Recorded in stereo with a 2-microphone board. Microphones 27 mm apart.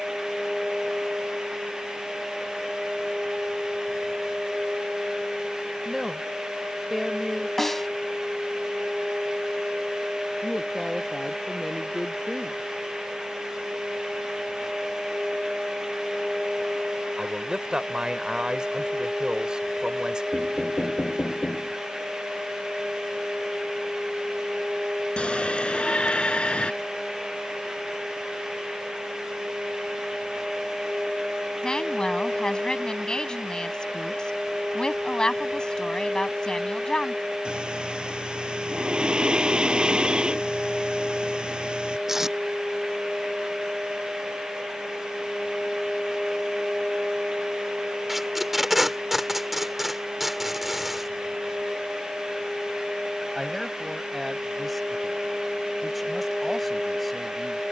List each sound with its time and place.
5.8 s a woman speaking: centre (ahead or behind)
7.6 s a snare drum: 10° left (ahead or behind)
10.4 s a woman speaking: 10° left (ahead or behind)
17.2 s a man speaking: 35° right (ahead or behind)
20.3 s knocking: 80° left
25.2 s a shout: 45° left (ahead or behind)
31.6 s a woman speaking: 30° left (ahead or behind)
37.5 s breathing: 40° right (ahead or behind)
42.1 s tape being pulled: 15° right (ahead or behind)
48.1 s tape being pulled: 5° right (ahead or behind)
53.4 s a man speaking: 5° right (ahead or behind)